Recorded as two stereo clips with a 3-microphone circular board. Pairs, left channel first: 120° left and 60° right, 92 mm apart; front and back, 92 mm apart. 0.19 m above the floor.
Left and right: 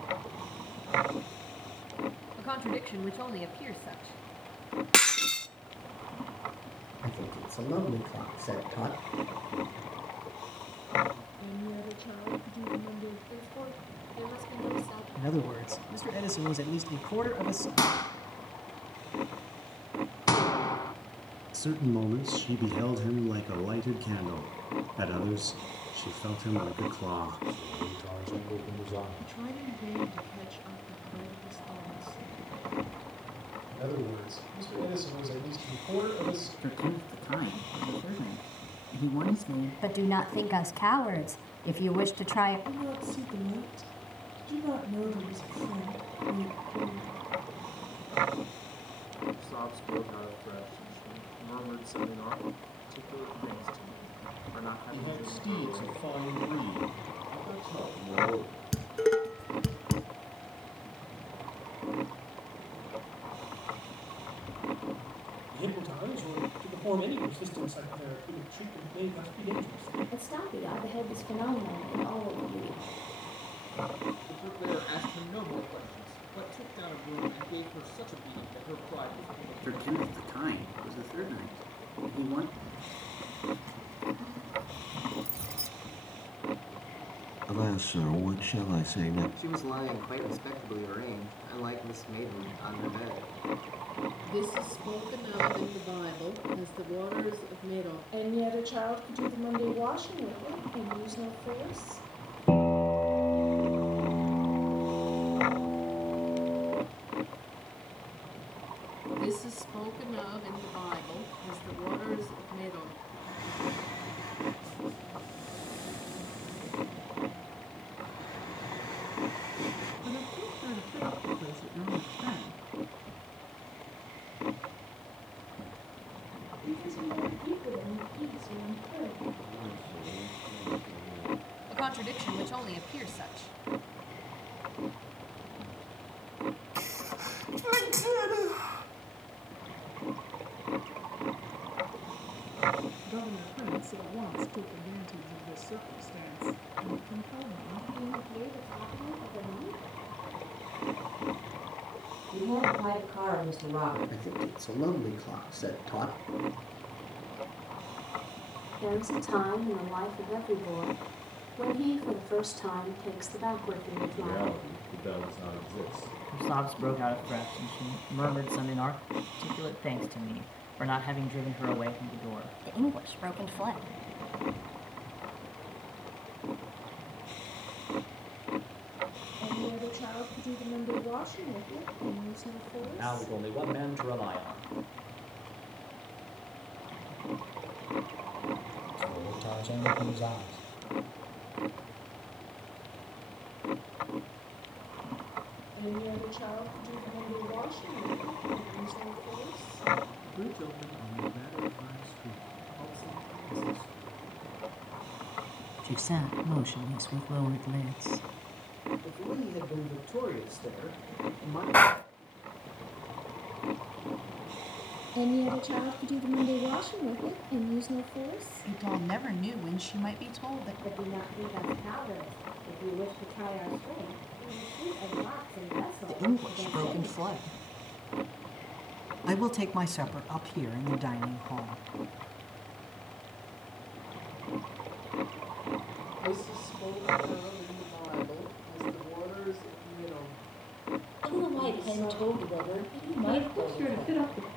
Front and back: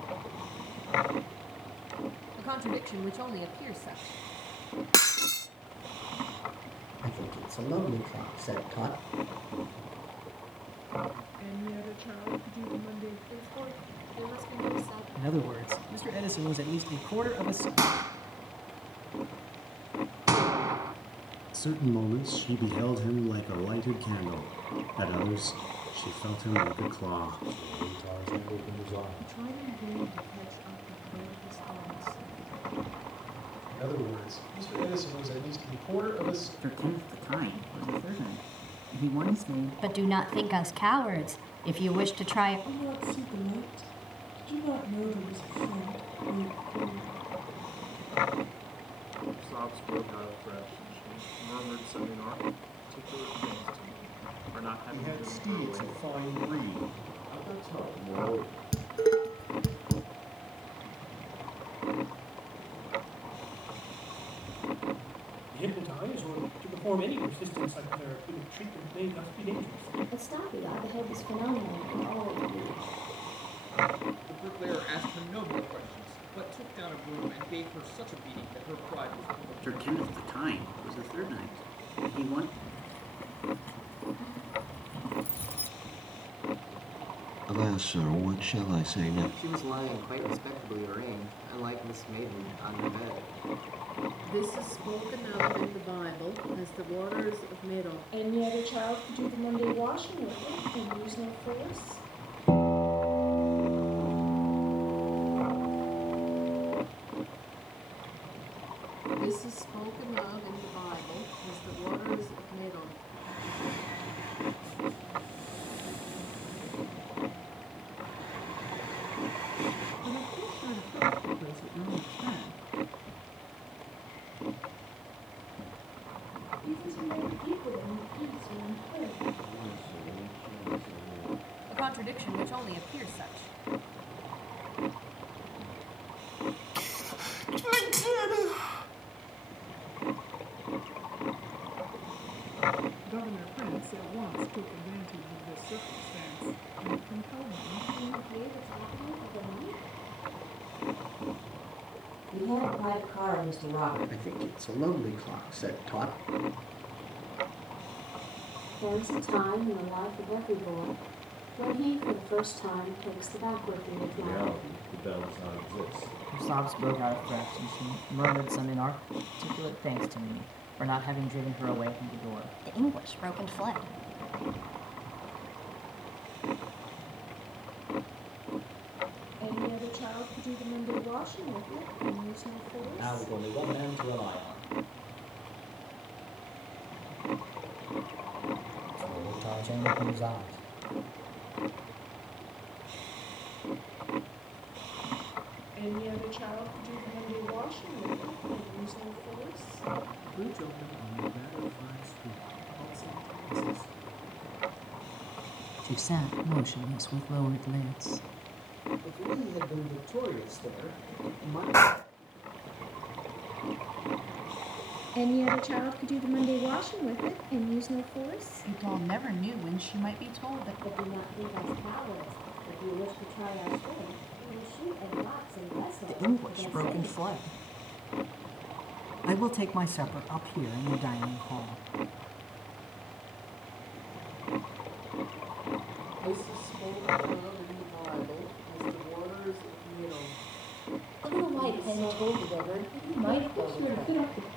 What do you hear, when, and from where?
2.4 s a woman speaking: straight behind, 1.2 m
4.9 s breaking glass: 40° left, 0.6 m
7.0 s a man speaking: 55° left, 4.5 m
11.4 s a woman speaking: 105° left, 3 m
13.3 s a woman speaking: 145° left, 2 m
15.2 s a man speaking: 135° left, 1.1 m
17.8 s a gunshot: 145° left, 0.6 m
21.5 s a man speaking: 25° right, 1.8 m
27.5 s a man speaking: 35° left, 6.5 m
29.2 s a woman speaking: 140° right, 2 m
33.7 s a man speaking: 80° right, 7.5 m
36.6 s a man speaking: 135° left, 1.8 m
39.8 s a woman speaking: 100° left, 1.2 m
42.7 s a woman speaking: 20° right, 5 m
49.3 s a man speaking: 105° left, 2.5 m
54.9 s a man speaking: 130° left, 3 m
57.3 s a man speaking: 45° right, 10 m
58.7 s dishes clattering: 35° left, 1.4 m
65.5 s a man speaking: 75° right, 6 m
70.1 s a woman speaking: 50° left, 5.5 m
74.3 s a man speaking: 85° left, 3 m
79.6 s a man speaking: 95° right, 2.5 m
82.5 s keys jangling: 45° right, 0.9 m
87.5 s a man speaking: 115° left, 1.0 m
89.4 s a man speaking: 150° left, 2 m
94.2 s a woman speaking: 65° right, 3 m
98.1 s a woman speaking: 20° right, 6 m
102.5 s a piano: 50° left, 0.8 m
109.1 s a woman speaking: 30° left, 2.0 m
113.0 s breathing: 65° left, 8.5 m
120.0 s a woman speaking: 15° right, 1.9 m
126.6 s a woman speaking: 25° right, 7 m
129.5 s a man speaking: 10° left, 4 m
131.7 s a woman speaking: 160° right, 1.0 m
136.8 s a sneeze: 90° right, 1.5 m
143.1 s a woman speaking: 110° right, 3 m
147.9 s a woman speaking: 15° left, 5 m
152.3 s a woman speaking: 40° right, 9.5 m
154.1 s a man speaking: 80° left, 3.5 m
158.8 s a woman speaking: 25° left, 7 m
164.1 s a man speaking: 65° left, 2.5 m
166.3 s a man speaking: 175° right, 1.2 m
172.7 s a woman speaking: 55° right, 1.0 m
179.4 s a woman speaking: 60° left, 5 m
183.0 s a man speaking: 5° right, 4 m
189.0 s a man speaking: 110° left, 5.5 m
195.8 s a woman speaking: 80° left, 5 m
200.2 s a man speaking: 50° left, 2.5 m
205.8 s a woman speaking: 20° right, 1.5 m
209.0 s a man speaking: 55° left, 5.5 m
211.7 s breathing: 50° left, 0.5 m
215.2 s a woman speaking: 80° right, 3 m
218.6 s a woman speaking: 135° right, 1.2 m
220.8 s a woman speaking: 15° left, 7 m
226.1 s a woman speaking: 40° right, 1.3 m
229.3 s a man speaking: 25° left, 1.4 m
236.1 s a woman speaking: 70° left, 7.5 m
241.2 s a woman speaking: 110° left, 5 m
243.2 s a woman speaking: 20° left, 4 m